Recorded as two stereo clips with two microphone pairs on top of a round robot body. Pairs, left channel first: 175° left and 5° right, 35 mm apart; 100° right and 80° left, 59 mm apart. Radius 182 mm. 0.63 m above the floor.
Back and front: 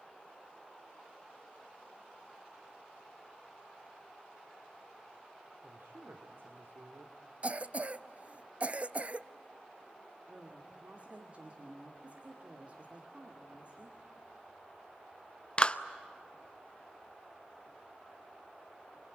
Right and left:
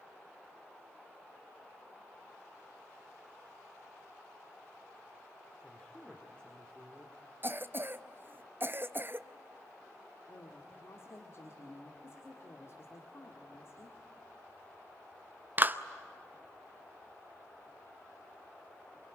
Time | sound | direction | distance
5.6 | a man speaking | 25° right | 2 m
7.4 | a cough | 35° left | 0.8 m
10.3 | a woman speaking | 55° right | 1.8 m
15.6 | a clap | 120° left | 1.0 m